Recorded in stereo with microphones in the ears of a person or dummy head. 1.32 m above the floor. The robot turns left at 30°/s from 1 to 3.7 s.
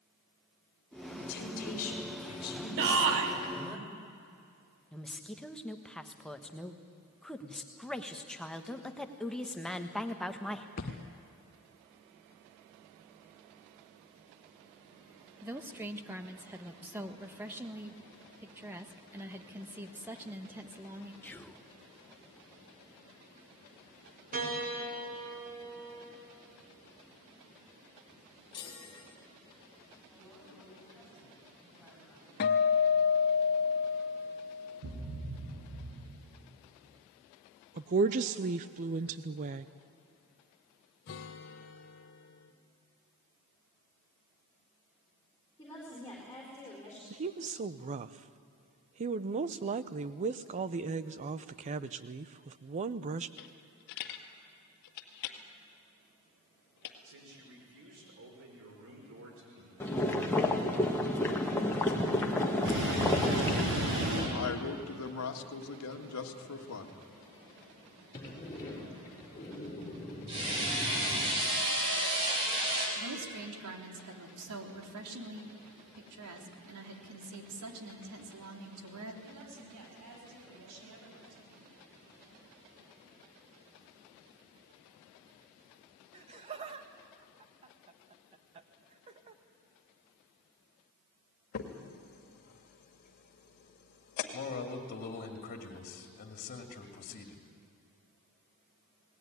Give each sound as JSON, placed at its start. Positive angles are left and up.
{"t": 1.2, "sound": "a woman speaking", "azimuth_deg": 65, "distance_m": 6.0}
{"t": 2.8, "sound": "a shout", "side_deg": -60, "distance_m": 3.5}
{"t": 4.9, "sound": "a woman speaking", "side_deg": 0, "distance_m": 1.3}
{"t": 10.8, "sound": "a thud", "side_deg": 20, "distance_m": 1.3}
{"t": 15.4, "sound": "a woman speaking", "side_deg": -10, "distance_m": 1.3}
{"t": 21.2, "sound": "whispering", "side_deg": 5, "distance_m": 0.5}
{"t": 24.3, "sound": "a piano", "side_deg": -45, "distance_m": 3.5}
{"t": 28.5, "sound": "a chime", "side_deg": 30, "distance_m": 3.0}
{"t": 30.1, "sound": "a woman speaking", "side_deg": -10, "distance_m": 9.5}
{"t": 32.4, "sound": "a guitar", "side_deg": 30, "distance_m": 0.7}
{"t": 34.8, "sound": "a thud", "side_deg": -70, "distance_m": 7.0}
{"t": 37.8, "sound": "a woman speaking", "side_deg": -35, "distance_m": 0.6}
{"t": 41.1, "sound": "a guitar", "side_deg": 35, "distance_m": 1.2}
{"t": 45.6, "sound": "a woman speaking", "side_deg": 10, "distance_m": 4.0}
{"t": 47.1, "sound": "a woman speaking", "side_deg": -35, "distance_m": 0.7}
{"t": 53.4, "sound": "a dropped coin", "side_deg": 50, "distance_m": 2.0}
{"t": 57.0, "sound": "a man speaking", "side_deg": -60, "distance_m": 5.5}
{"t": 59.8, "sound": "boiling", "side_deg": 5, "distance_m": 1.9}
{"t": 62.6, "sound": "a bird", "side_deg": -60, "distance_m": 9.0}
{"t": 64.3, "sound": "a man speaking", "side_deg": 75, "distance_m": 1.7}
{"t": 68.1, "sound": "a sliding door", "side_deg": 20, "distance_m": 5.5}
{"t": 70.3, "sound": "hammering", "side_deg": -25, "distance_m": 6.0}
{"t": 73.0, "sound": "a woman speaking", "side_deg": -80, "distance_m": 3.0}
{"t": 79.2, "sound": "a woman speaking", "side_deg": -85, "distance_m": 6.5}
{"t": 86.1, "sound": "laughter", "side_deg": -30, "distance_m": 1.7}
{"t": 91.5, "sound": "a crack", "side_deg": 40, "distance_m": 1.9}
{"t": 94.3, "sound": "a man speaking", "side_deg": 40, "distance_m": 2.5}